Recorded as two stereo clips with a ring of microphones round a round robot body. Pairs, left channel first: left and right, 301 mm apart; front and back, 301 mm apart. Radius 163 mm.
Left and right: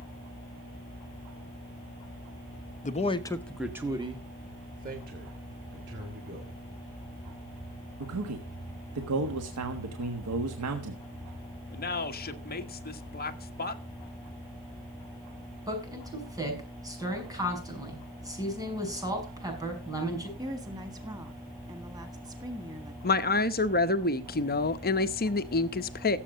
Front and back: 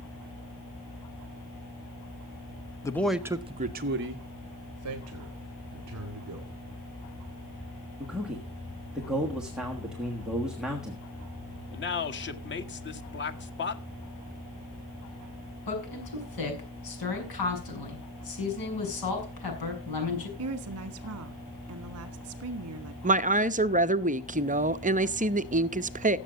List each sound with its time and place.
2.8 s a man speaking: 65° left, 0.8 m; by 6.5 s 145° right, 2.5 m
8.0 s a man speaking: 95° right, 1.4 m
11.7 s a man speaking: 40° left, 1.7 m
15.7 s a woman speaking: 15° right, 6 m
20.4 s a woman speaking: 165° right, 1.5 m
23.0 s a woman speaking: 130° left, 0.6 m